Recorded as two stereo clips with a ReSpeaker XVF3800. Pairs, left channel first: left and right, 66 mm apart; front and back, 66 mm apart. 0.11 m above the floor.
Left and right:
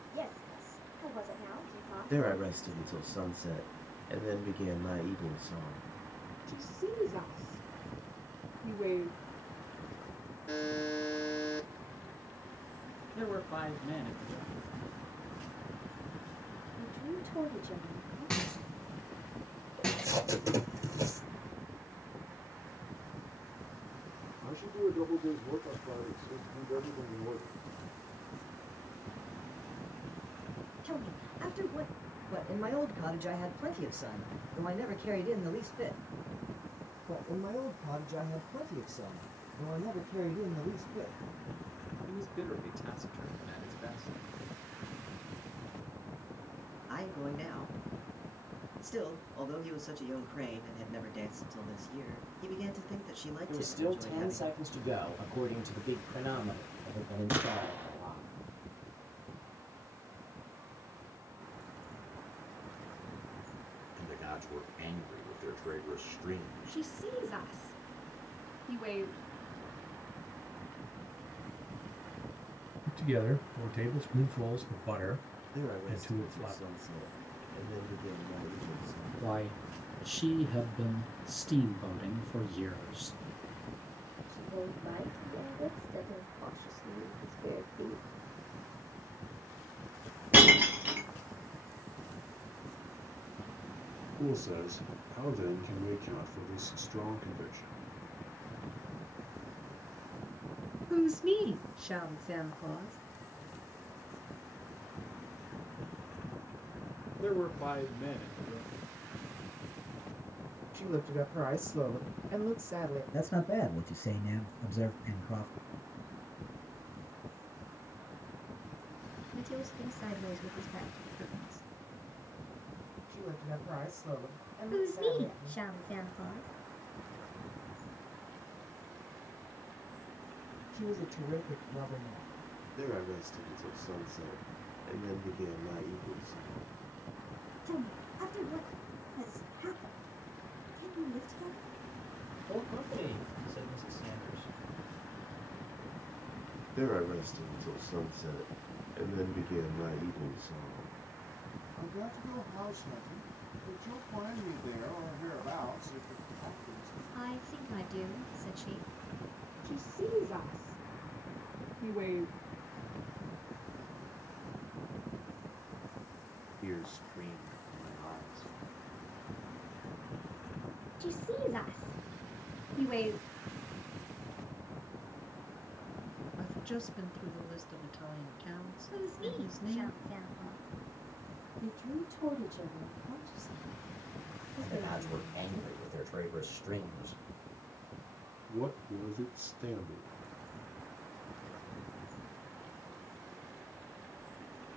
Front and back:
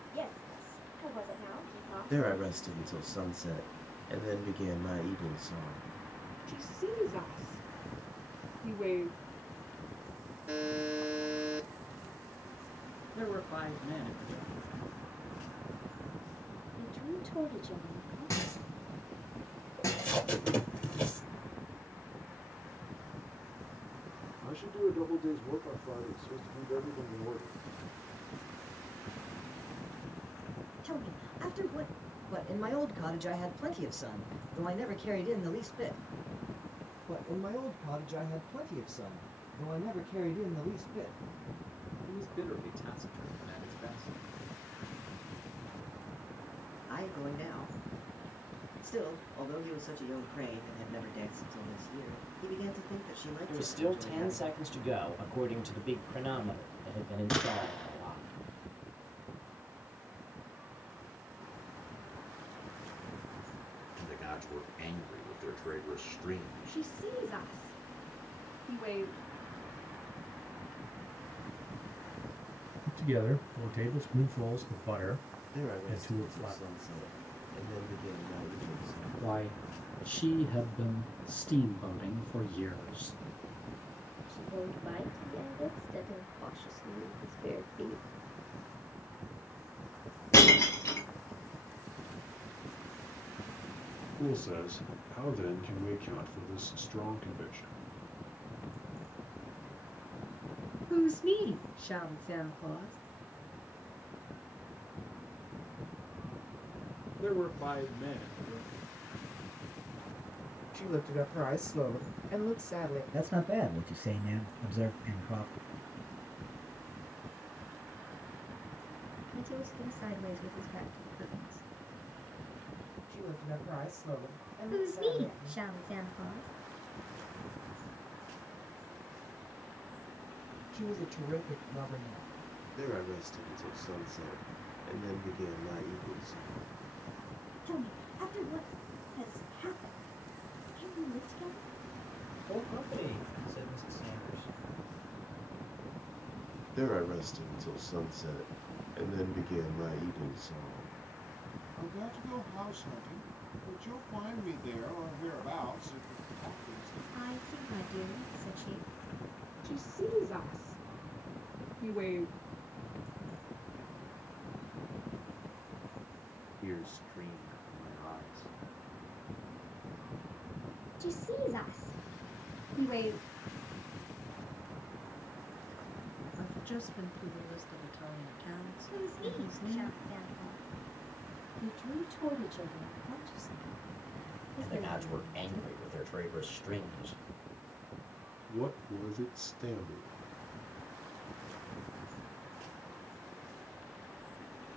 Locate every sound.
0.1 s a woman speaking: 60° right, 3 m
2.1 s a man speaking: 115° right, 1.4 m
6.5 s a woman speaking: 100° right, 2.5 m
10.5 s a buzzer: 135° left, 1.6 m
13.2 s a man speaking: 40° left, 1.6 m
16.8 s a woman speaking: 65° right, 1.5 m
18.3 s a rattle: 15° left, 1.0 m
19.8 s tape being pulled: 70° right, 3.5 m
24.4 s a man speaking: 70° right, 3 m
30.8 s a woman speaking: 120° right, 1.4 m
32.3 s a man speaking: 90° right, 1.6 m
37.1 s a man speaking: 105° right, 2.5 m
42.1 s a man speaking: 20° right, 1.7 m
46.9 s a man speaking: 5° right, 1.7 m
53.5 s a man speaking: 90° right, 3 m
57.3 s a gunshot: 70° right, 1.0 m
64.0 s a man speaking: 70° right, 1.9 m
66.7 s a woman speaking: 5° left, 1.2 m
72.9 s a man speaking: 135° right, 1.3 m
75.5 s a man speaking: 105° right, 2.5 m
79.2 s a man speaking: 5° right, 1.1 m
84.3 s a woman speaking: 90° right, 3 m
90.3 s breaking glass: 35° right, 1.6 m
94.2 s a man speaking: 70° right, 2.5 m
100.9 s a woman speaking: 30° right, 1.4 m
107.2 s a man speaking: 55° left, 1.6 m
110.7 s a man speaking: 65° right, 2.5 m
113.1 s a man speaking: 120° left, 1.6 m
119.3 s a woman speaking: 170° right, 1.2 m
123.1 s a man speaking: 55° right, 3 m
124.7 s a woman speaking: 130° left, 1.2 m
130.7 s a woman speaking: 90° right, 2.5 m
132.8 s a man speaking: 80° right, 1.8 m
137.7 s a woman speaking: 65° right, 4 m
142.5 s a man speaking: 50° right, 2.5 m
146.8 s a man speaking: 95° right, 1.4 m
151.8 s a man speaking: 95° right, 2.5 m
157.1 s a woman speaking: 175° left, 1.1 m
159.6 s a woman speaking: 90° right, 1.5 m
166.6 s a man speaking: 35° left, 1.9 m
171.0 s a woman speaking: 25° left, 1.7 m
176.4 s a woman speaking: 30° left, 1.4 m
178.9 s a woman speaking: 40° right, 1.2 m
181.6 s a woman speaking: 90° right, 3 m
184.6 s a man speaking: 80° right, 3.5 m
188.5 s a man speaking: 70° right, 1.3 m